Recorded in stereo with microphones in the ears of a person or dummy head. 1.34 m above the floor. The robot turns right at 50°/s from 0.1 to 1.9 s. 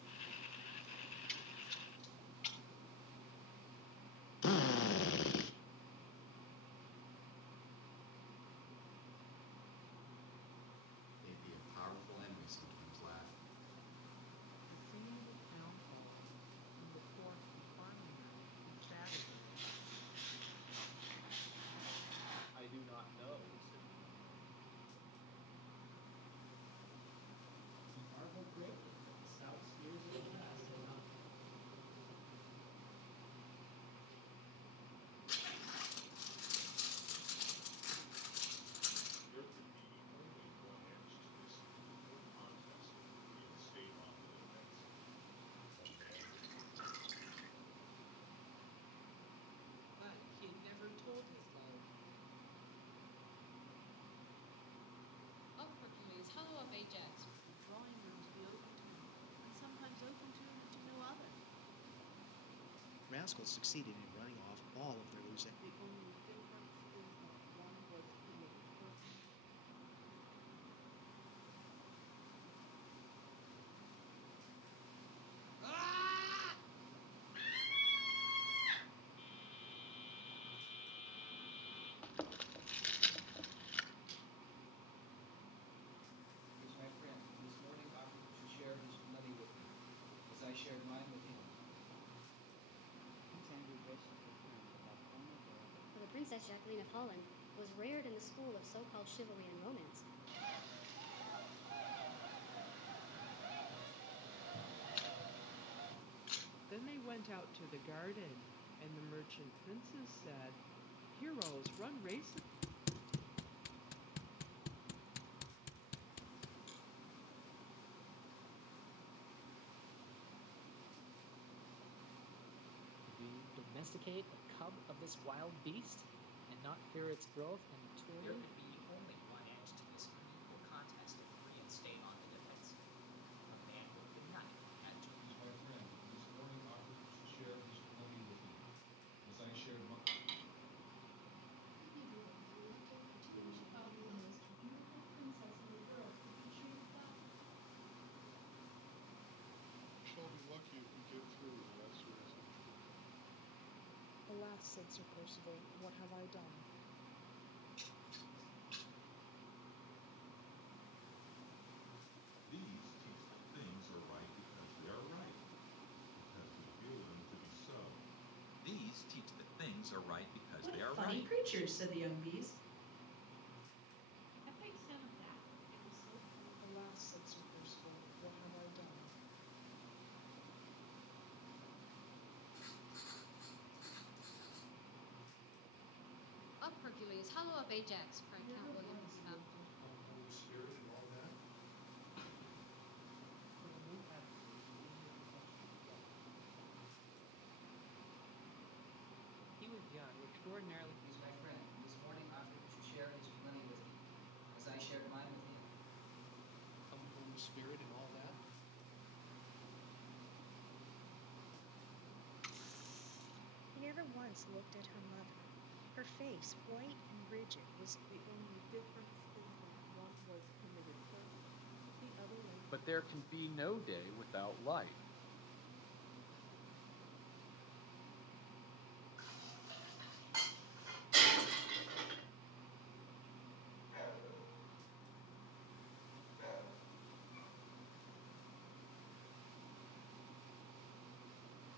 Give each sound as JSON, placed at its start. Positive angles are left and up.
{"t": 1.3, "sound": "a splash", "side_deg": 5, "distance_m": 1.7}
{"t": 4.4, "sound": "a drill", "side_deg": 65, "distance_m": 0.8}
{"t": 11.2, "sound": "a man speaking", "side_deg": 75, "distance_m": 3.5}
{"t": 14.7, "sound": "a woman speaking", "side_deg": 65, "distance_m": 0.8}
{"t": 18.8, "sound": "footsteps", "side_deg": -40, "distance_m": 5.5}
{"t": 22.5, "sound": "a man speaking", "side_deg": -10, "distance_m": 1.3}
{"t": 27.9, "sound": "a man speaking", "side_deg": -30, "distance_m": 9.5}
{"t": 30.1, "sound": "cutlery clinking", "side_deg": -70, "distance_m": 3.0}
{"t": 35.3, "sound": "a zipper", "side_deg": 85, "distance_m": 3.5}
{"t": 39.3, "sound": "a man speaking", "side_deg": 10, "distance_m": 9.0}
{"t": 45.9, "sound": "dripping", "side_deg": -75, "distance_m": 5.0}
{"t": 49.9, "sound": "a woman speaking", "side_deg": -80, "distance_m": 2.5}
{"t": 55.6, "sound": "a woman speaking", "side_deg": 30, "distance_m": 2.5}
{"t": 57.5, "sound": "a woman speaking", "side_deg": -70, "distance_m": 1.1}
{"t": 63.1, "sound": "a man speaking", "side_deg": 35, "distance_m": 0.6}
{"t": 65.6, "sound": "a woman speaking", "side_deg": -35, "distance_m": 1.3}
{"t": 69.0, "sound": "a snare drum", "side_deg": -50, "distance_m": 6.5}
{"t": 75.6, "sound": "a scream", "side_deg": -70, "distance_m": 1.8}
{"t": 77.3, "sound": "a scream", "side_deg": 40, "distance_m": 8.5}
{"t": 79.2, "sound": "a buzzer", "side_deg": 40, "distance_m": 3.5}
{"t": 82.0, "sound": "chewing", "side_deg": 10, "distance_m": 1.1}
{"t": 83.9, "sound": "a crack", "side_deg": -90, "distance_m": 2.5}
{"t": 86.6, "sound": "a man speaking", "side_deg": -35, "distance_m": 8.5}
{"t": 93.3, "sound": "a man speaking", "side_deg": -20, "distance_m": 0.6}
{"t": 96.0, "sound": "a woman speaking", "side_deg": 35, "distance_m": 0.9}
{"t": 100.3, "sound": "a bird", "side_deg": -55, "distance_m": 3.0}
{"t": 105.0, "sound": "a camera shutter", "side_deg": 45, "distance_m": 2.5}
{"t": 106.7, "sound": "a woman speaking", "side_deg": 5, "distance_m": 0.5}
{"t": 111.4, "sound": "tape being pulled", "side_deg": 50, "distance_m": 0.6}
{"t": 116.7, "sound": "a finger snap", "side_deg": 35, "distance_m": 4.5}
{"t": 123.1, "sound": "a man speaking", "side_deg": -25, "distance_m": 0.6}
{"t": 128.2, "sound": "a man speaking", "side_deg": 85, "distance_m": 2.5}
{"t": 135.2, "sound": "a man speaking", "side_deg": -30, "distance_m": 8.0}
{"t": 140.1, "sound": "cutlery clinking", "side_deg": -40, "distance_m": 1.2}
{"t": 141.8, "sound": "a woman speaking", "side_deg": -70, "distance_m": 3.0}
{"t": 143.3, "sound": "a woman speaking", "side_deg": -40, "distance_m": 7.5}
{"t": 150.0, "sound": "a man speaking", "side_deg": -30, "distance_m": 1.3}
{"t": 154.3, "sound": "a woman speaking", "side_deg": 25, "distance_m": 0.5}
{"t": 157.6, "sound": "a splash", "side_deg": -35, "distance_m": 9.0}
{"t": 162.4, "sound": "a man speaking", "side_deg": 90, "distance_m": 2.5}
{"t": 168.6, "sound": "a man speaking", "side_deg": 75, "distance_m": 1.1}
{"t": 170.6, "sound": "a woman speaking", "side_deg": -50, "distance_m": 5.0}
{"t": 174.5, "sound": "a woman speaking", "side_deg": -30, "distance_m": 1.7}
{"t": 176.6, "sound": "a woman speaking", "side_deg": 65, "distance_m": 3.0}
{"t": 182.5, "sound": "writing", "side_deg": 15, "distance_m": 2.5}
{"t": 186.6, "sound": "a woman speaking", "side_deg": 85, "distance_m": 1.1}
{"t": 188.4, "sound": "a woman speaking", "side_deg": -65, "distance_m": 8.5}
{"t": 189.8, "sound": "a man speaking", "side_deg": 50, "distance_m": 4.5}
{"t": 192.2, "sound": "a squeak", "side_deg": 25, "distance_m": 1.3}
{"t": 193.6, "sound": "a man speaking", "side_deg": -20, "distance_m": 1.6}
{"t": 199.6, "sound": "a man speaking", "side_deg": -5, "distance_m": 1.0}
{"t": 201.0, "sound": "a man speaking", "side_deg": -70, "distance_m": 7.0}
{"t": 206.9, "sound": "a man speaking", "side_deg": 35, "distance_m": 1.6}
{"t": 212.4, "sound": "a running tap", "side_deg": 0, "distance_m": 0.7}
{"t": 213.8, "sound": "a woman speaking", "side_deg": -50, "distance_m": 0.5}
{"t": 218.1, "sound": "a woman speaking", "side_deg": -45, "distance_m": 0.9}
{"t": 222.7, "sound": "a man speaking", "side_deg": 20, "distance_m": 0.5}
{"t": 229.2, "sound": "dishes clattering", "side_deg": -15, "distance_m": 5.0}
{"t": 231.1, "sound": "breaking glass", "side_deg": -65, "distance_m": 3.0}
{"t": 233.9, "sound": "a dog barking", "side_deg": 30, "distance_m": 9.5}